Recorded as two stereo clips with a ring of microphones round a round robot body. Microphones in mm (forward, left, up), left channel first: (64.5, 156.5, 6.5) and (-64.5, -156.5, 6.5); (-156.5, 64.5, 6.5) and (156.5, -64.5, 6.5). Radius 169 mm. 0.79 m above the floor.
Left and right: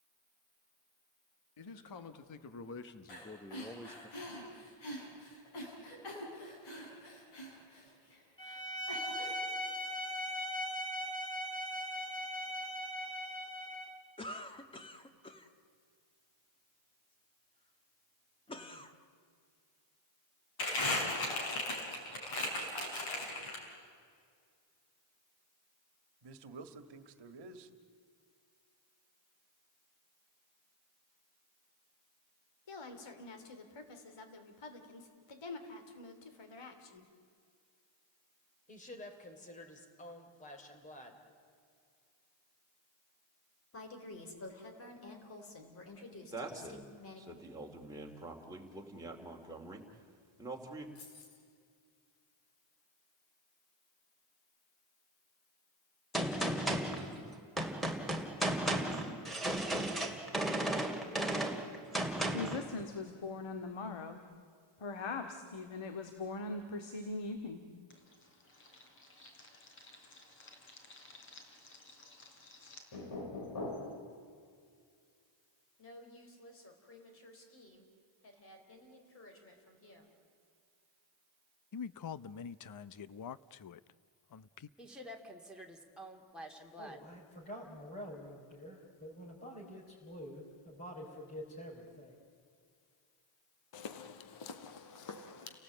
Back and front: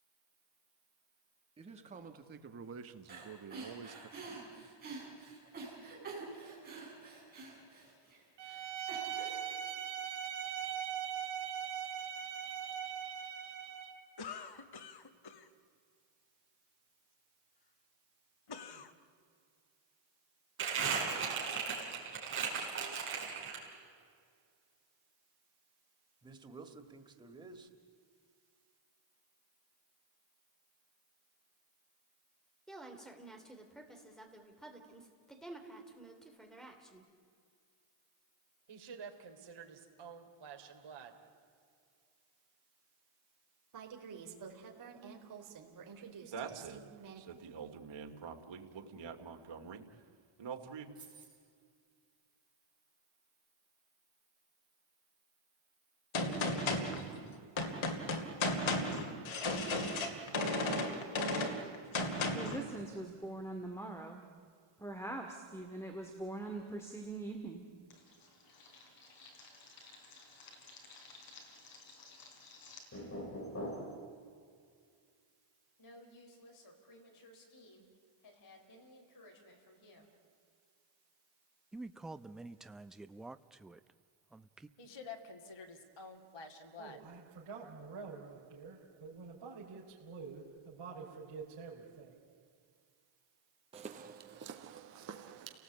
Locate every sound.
1.6 s a man speaking: 50° left, 1.8 m; by 4.1 s 40° right, 1.3 m
3.1 s breathing: 45° left, 7 m
8.4 s a violin: 10° right, 2.5 m
14.2 s a cough: 145° left, 1.6 m
20.6 s crumpling: 35° left, 6 m
26.2 s a man speaking: 100° right, 1.6 m
32.7 s a woman speaking: 70° left, 3 m
38.7 s a woman speaking: 5° right, 3 m
43.7 s a woman speaking: 15° left, 4 m
46.3 s a man speaking: 30° right, 2.5 m
51.0 s keys jangling: 55° left, 7 m
56.1 s a gunshot: 155° left, 2.5 m
62.3 s a woman speaking: 75° left, 1.8 m
67.9 s frying: 125° left, 4 m
72.9 s knocking: 105° left, 3.5 m
75.8 s a woman speaking: 120° left, 4.5 m
81.7 s a man speaking: 65° left, 0.6 m
84.8 s a woman speaking: 160° left, 2.5 m
86.8 s a man speaking: 5° left, 4.5 m
93.7 s footsteps: 50° left, 1.5 m; by 95.6 s 25° left, 2.5 m